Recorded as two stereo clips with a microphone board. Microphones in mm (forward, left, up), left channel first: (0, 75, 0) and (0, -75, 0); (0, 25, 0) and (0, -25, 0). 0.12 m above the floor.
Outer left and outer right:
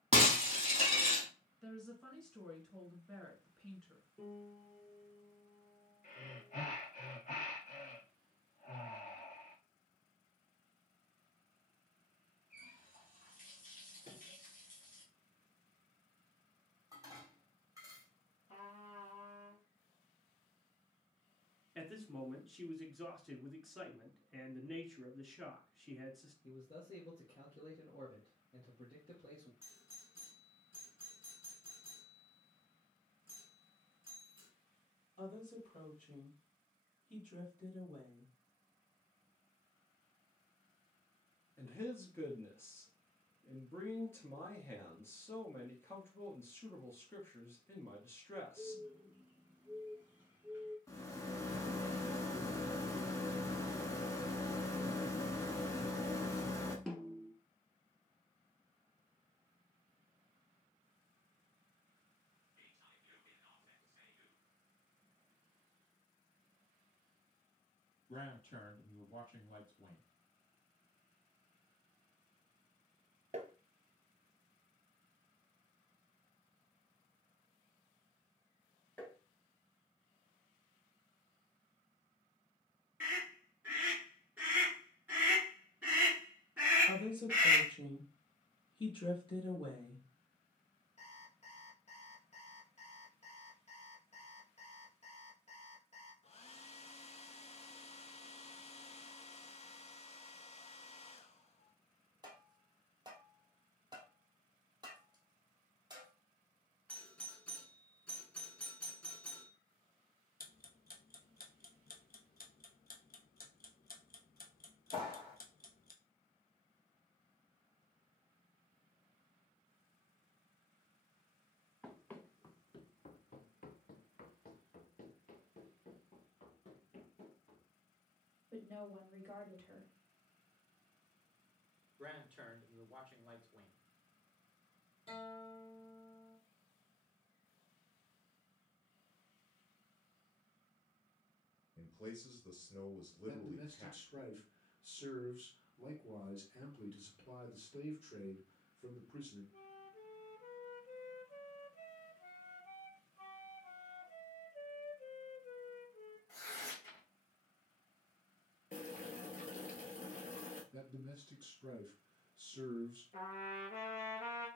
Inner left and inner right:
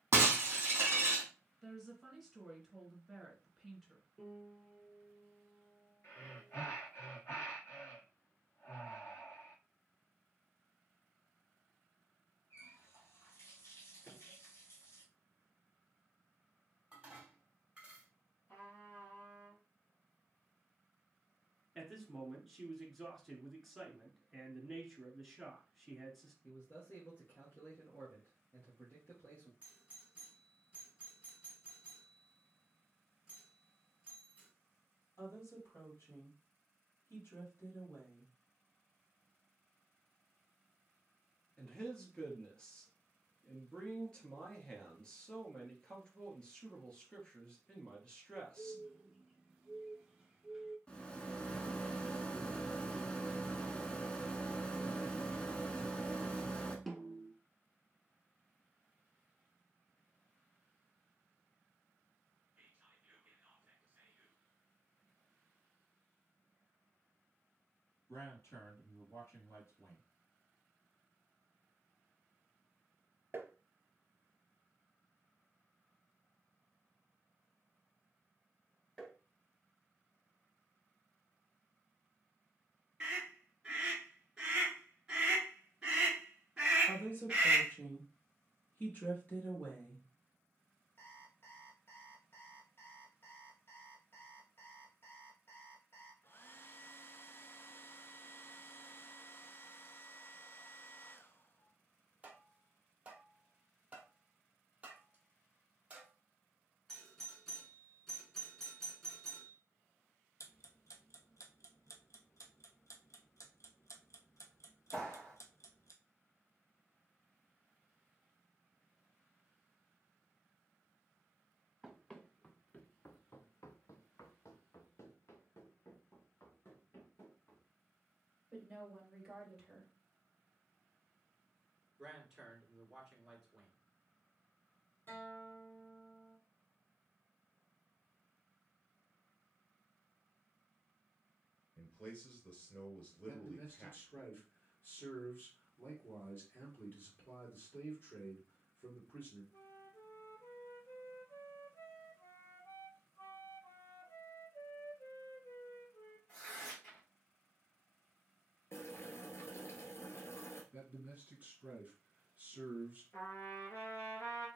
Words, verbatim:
There is a funny story told of Barrett the painter. At this moment, she was exhausted with excitement and the nature of the shock she had sustained. He was thus able to calculate an orbit and to predict a place. Others approaching, he drifted away. And his goodness, in bringing to my hands so many comfortable and suitable scriptures in my distress. Graham turned and we were watching lights wane. Others approaching, he drifted away. But no one regarded her. Graham turned and we were watching lights wane. In places the snow was literally packed. That domestic strife serves likewise amply to supply the slave trade from the prisoner. That domestic strife serves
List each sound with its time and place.
0.1 s breaking glass: 50° right (ahead or behind), 1.6 m
1.6 s a woman speaking: 5° left (ahead or behind), 1.5 m
4.2 s a piano: 10° left (ahead or behind), 1.5 m
6.0 s breathing: 60° left (ahead or behind), 1.1 m
12.5 s a running tap: 65° left (ahead or behind), 2 m
14.0 s a microwave: 50° left (ahead or behind), 1.8 m
16.9 s dishes clattering: 20° right (ahead or behind), 2 m
18.5 s a trumpet: 50° left (ahead or behind), 1.7 m
21.8 s a man speaking: centre (ahead or behind), 1.5 m
26.4 s a man speaking: 35° left (ahead or behind), 1.8 m
29.6 s a doorbell: 15° right (ahead or behind), 2 m
35.2 s a woman speaking: 55° left (ahead or behind), 3 m
41.6 s a man speaking: 15° left (ahead or behind), 1.8 m
48.6 s a bird: 10° right (ahead or behind), 1.2 m
50.9 s a rattle: 20° left (ahead or behind), 0.8 m
56.9 s a snare drum: centre (ahead or behind), 1.2 m
62.6 s whispering: 20° right (ahead or behind), 1.1 m
68.1 s a man speaking: 65° left (ahead or behind), 3.5 m
73.3 s tapping: 50° right (ahead or behind), 0.5 m
79.0 s tapping: 15° left (ahead or behind), 1.2 m
83.0 s a scream: 15° right (ahead or behind), 1.6 m
86.9 s a woman speaking: 35° left (ahead or behind), 2 m
91.0 s an alarm clock: 50° left (ahead or behind), 1.4 m
96.2 s a hair dryer: 45° left (ahead or behind), 0.5 m
102.2 s tapping: 30° right (ahead or behind), 1.7 m
106.9 s a doorbell: 10° left (ahead or behind), 1.5 m
110.4 s ticking: 80° left, 0.8 m
114.9 s a clap: 30° left (ahead or behind), 2.5 m
121.8 s running footsteps: 5° left (ahead or behind), 0.9 m; by 127.7 s 45° left (ahead or behind), 2.5 m
128.5 s a woman speaking: 15° right (ahead or behind), 2.5 m
132.0 s a man speaking: 10° right (ahead or behind), 2 m
135.1 s a guitar: 40° left (ahead or behind), 1.5 m
141.8 s a man speaking: 30° left (ahead or behind), 1.7 m
143.3 s a man speaking: 45° left (ahead or behind), 2.0 m
149.5 s a flute: 55° left (ahead or behind), 0.7 m
156.3 s tearing paper: 25° left (ahead or behind), 3 m
158.7 s boiling: 60° left (ahead or behind), 1.3 m
160.7 s a man speaking: 30° right (ahead or behind), 1.8 m
163.1 s a trumpet: 55° left (ahead or behind), 1.6 m